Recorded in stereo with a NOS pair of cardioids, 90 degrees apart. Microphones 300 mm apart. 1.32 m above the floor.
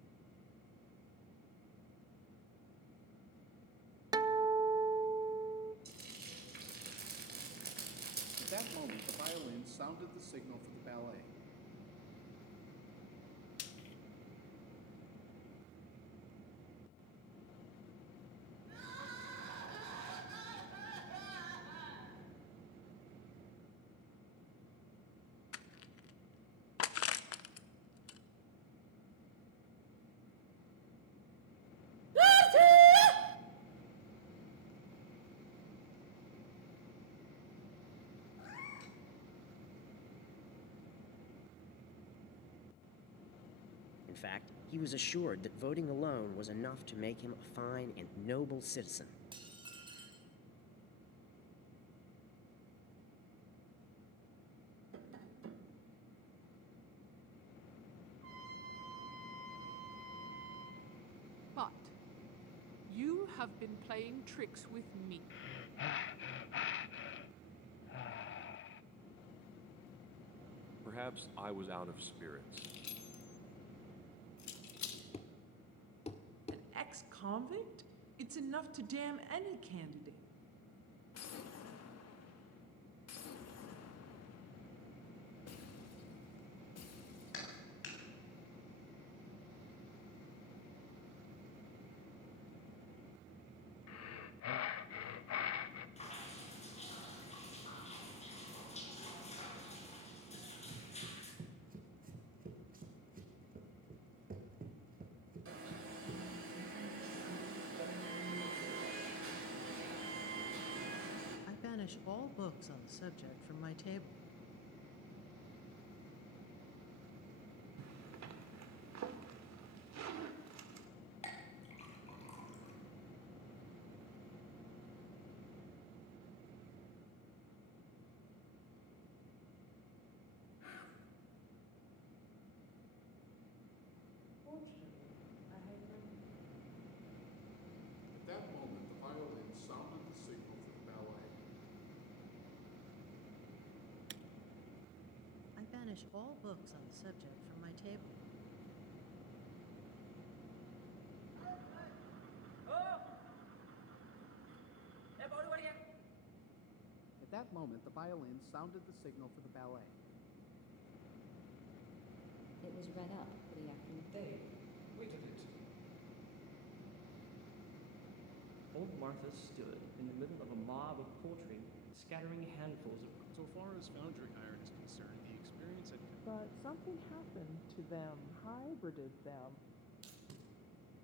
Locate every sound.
4.1 s a guitar: 15° right, 0.5 m
5.8 s frying: 30° right, 5 m
8.4 s a man speaking: 35° right, 2 m
13.6 s frying: 55° left, 1.0 m
18.7 s crying: 65° right, 5 m
25.5 s crushing: 50° left, 1.0 m
32.1 s a scream: 45° right, 0.9 m
38.4 s a cat meowing: 60° left, 2.0 m
44.1 s a man speaking: 35° left, 0.6 m
49.3 s dishes clattering: 15° right, 3.5 m
54.9 s tapping: 45° right, 1.4 m
58.2 s a trumpet: 45° right, 6.5 m
61.6 s a woman speaking: 70° right, 0.6 m
65.3 s breathing: 45° left, 0.5 m
70.8 s a man speaking: 5° right, 1.2 m
72.6 s keys jangling: 70° left, 2 m
75.1 s a thud: 20° left, 1.8 m
76.5 s a woman speaking: 50° right, 1.8 m
81.1 s an explosion: 55° left, 2 m
87.3 s a clap: 45° left, 8.5 m
93.9 s breathing: 60° left, 1.1 m
96.0 s dripping: 20° left, 5.5 m
100.3 s running footsteps: 30° right, 4.5 m
105.5 s an alarm: 45° right, 8.5 m
111.5 s a woman speaking: 55° left, 1.1 m
117.8 s a zipper: 65° right, 2.5 m
121.2 s a clink: 20° left, 6 m
130.6 s whispering: 65° left, 4.5 m
134.4 s a woman speaking: 10° left, 7.5 m
138.1 s a man speaking: 50° left, 5 m
144.1 s a camera shutter: 40° right, 0.5 m
145.6 s a woman speaking: 50° right, 1.1 m
151.4 s a shout: 45° right, 2.5 m
157.2 s a man speaking: 55° left, 0.7 m
162.6 s a woman speaking: 20° left, 2 m
164.1 s a man speaking: 20° right, 8.5 m
168.7 s a man speaking: 65° right, 1.5 m
173.3 s a man speaking: 65° right, 1.1 m
176.2 s a woman speaking: 15° left, 0.8 m
180.0 s tape being pulled: 50° right, 4.5 m